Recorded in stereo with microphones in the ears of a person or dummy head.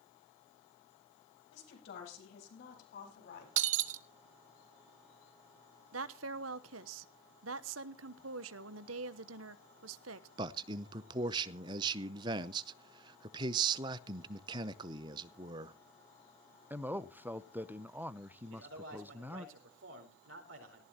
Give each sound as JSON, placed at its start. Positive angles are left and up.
{"t": 1.5, "sound": "a woman speaking", "side_deg": 70, "distance_m": 8.0}
{"t": 3.6, "sound": "breaking glass", "side_deg": -40, "distance_m": 0.8}
{"t": 5.9, "sound": "a woman speaking", "side_deg": -75, "distance_m": 0.9}
{"t": 10.4, "sound": "a man speaking", "side_deg": -30, "distance_m": 0.6}
{"t": 16.7, "sound": "a man speaking", "side_deg": -10, "distance_m": 0.6}
{"t": 18.5, "sound": "a man speaking", "side_deg": -80, "distance_m": 4.5}